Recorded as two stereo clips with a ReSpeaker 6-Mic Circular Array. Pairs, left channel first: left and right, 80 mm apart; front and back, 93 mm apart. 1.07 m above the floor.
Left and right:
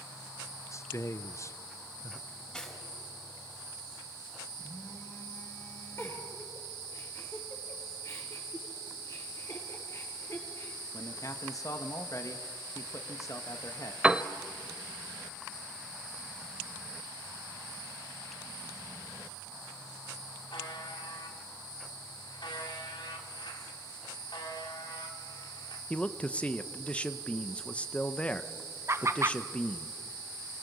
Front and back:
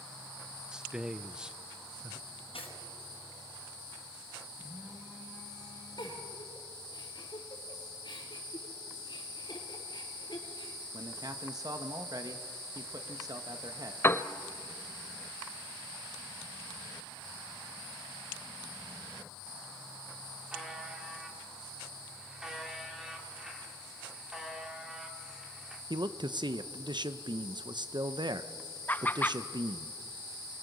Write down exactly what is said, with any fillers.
Days. When the captain saw them already, he put himself at their head. He looked to see if the dish of beans was still there. The dish of beans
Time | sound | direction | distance
0.7 | a man speaking | 105° left | 0.5 m
2.3 | cutlery clinking | 10° left | 5 m
4.6 | a phone buzzing | 135° left | 9 m
6.0 | a giggle | 35° left | 4.5 m
10.9 | a man speaking | 135° left | 1.2 m
14.0 | a piano | 20° right | 0.9 m
20.5 | a buzzer | 95° left | 3 m
25.9 | a man speaking | 160° left | 0.8 m
28.9 | laughter | 60° right | 1.0 m